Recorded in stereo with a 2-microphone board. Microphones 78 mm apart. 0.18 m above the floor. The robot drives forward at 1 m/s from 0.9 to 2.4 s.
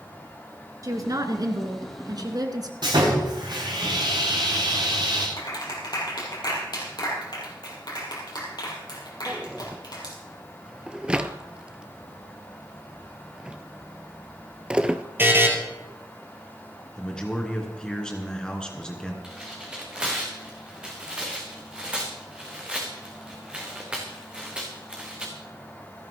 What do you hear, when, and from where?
0.8 s a woman speaking: 45° right (ahead or behind), 2 m; by 2.7 s 55° right (ahead or behind), 1.8 m
2.8 s sawing: 70° right (ahead or behind), 8.5 m
5.4 s a clap: 60° left (ahead or behind), 4.5 m
9.3 s a drawer: 10° right (ahead or behind), 0.8 m
15.2 s a buzzer: 25° right (ahead or behind), 2 m
17.0 s a man speaking: 10° left (ahead or behind), 2.5 m
19.2 s tearing paper: 15° right (ahead or behind), 3.5 m